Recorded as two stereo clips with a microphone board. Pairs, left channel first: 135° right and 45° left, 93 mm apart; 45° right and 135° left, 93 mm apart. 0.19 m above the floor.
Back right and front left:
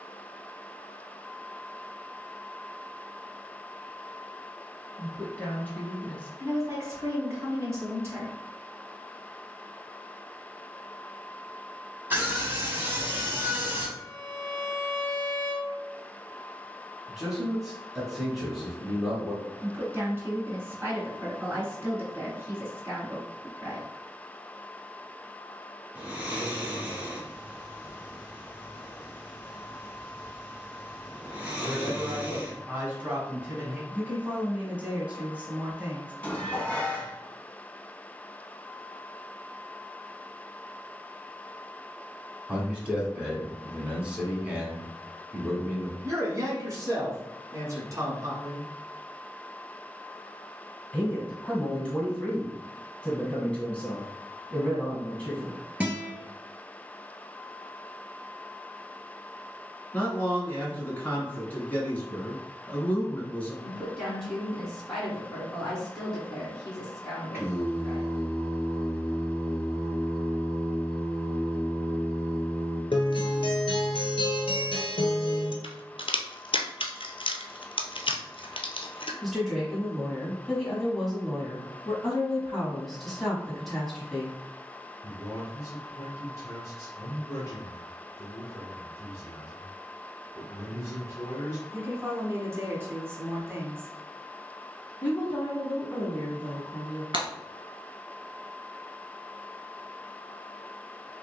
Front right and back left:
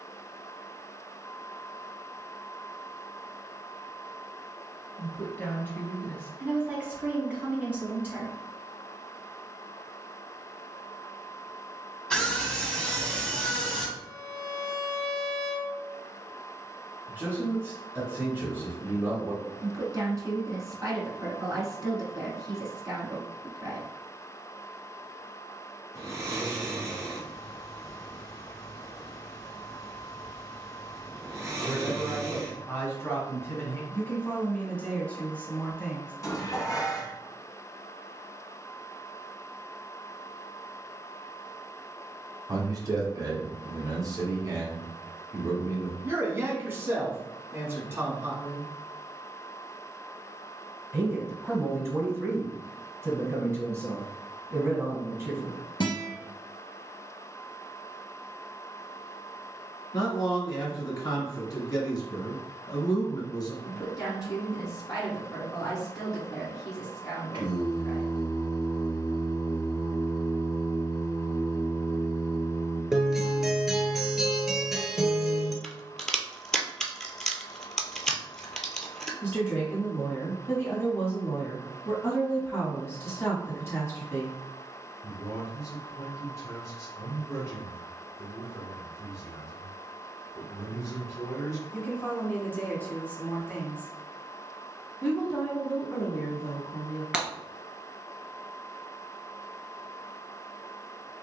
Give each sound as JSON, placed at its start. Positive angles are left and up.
{"t": 5.0, "sound": "a woman speaking", "azimuth_deg": -85, "distance_m": 1.1}
{"t": 6.4, "sound": "a woman speaking", "azimuth_deg": 75, "distance_m": 1.7}
{"t": 12.1, "sound": "a scream", "azimuth_deg": 25, "distance_m": 1.2}
{"t": 14.0, "sound": "a violin", "azimuth_deg": 155, "distance_m": 1.3}
{"t": 17.1, "sound": "a man speaking", "azimuth_deg": 130, "distance_m": 1.4}
{"t": 19.6, "sound": "a woman speaking", "azimuth_deg": 105, "distance_m": 1.6}
{"t": 25.9, "sound": "snoring", "azimuth_deg": 105, "distance_m": 1.5}
{"t": 31.6, "sound": "a man speaking", "azimuth_deg": -15, "distance_m": 1.7}
{"t": 33.9, "sound": "a woman speaking", "azimuth_deg": 5, "distance_m": 1.1}
{"t": 36.2, "sound": "dishes clattering", "azimuth_deg": -70, "distance_m": 1.0}
{"t": 42.5, "sound": "a man speaking", "azimuth_deg": 120, "distance_m": 1.6}
{"t": 46.0, "sound": "a man speaking", "azimuth_deg": 80, "distance_m": 1.4}
{"t": 50.9, "sound": "a man speaking", "azimuth_deg": 160, "distance_m": 1.6}
{"t": 55.8, "sound": "a guitar", "azimuth_deg": -30, "distance_m": 1.6}
{"t": 59.9, "sound": "a man speaking", "azimuth_deg": -70, "distance_m": 1.7}
{"t": 63.6, "sound": "a woman speaking", "azimuth_deg": -50, "distance_m": 1.9}
{"t": 67.3, "sound": "singing", "azimuth_deg": 105, "distance_m": 1.8}
{"t": 72.9, "sound": "a guitar", "azimuth_deg": -140, "distance_m": 0.8}
{"t": 75.6, "sound": "a crack", "azimuth_deg": -130, "distance_m": 0.7}
{"t": 79.2, "sound": "a woman speaking", "azimuth_deg": -45, "distance_m": 1.4}
{"t": 85.0, "sound": "a man speaking", "azimuth_deg": -90, "distance_m": 1.4}
{"t": 91.7, "sound": "a woman speaking", "azimuth_deg": 10, "distance_m": 1.2}
{"t": 95.0, "sound": "a woman speaking", "azimuth_deg": -85, "distance_m": 1.1}
{"t": 97.1, "sound": "breaking glass", "azimuth_deg": 60, "distance_m": 1.5}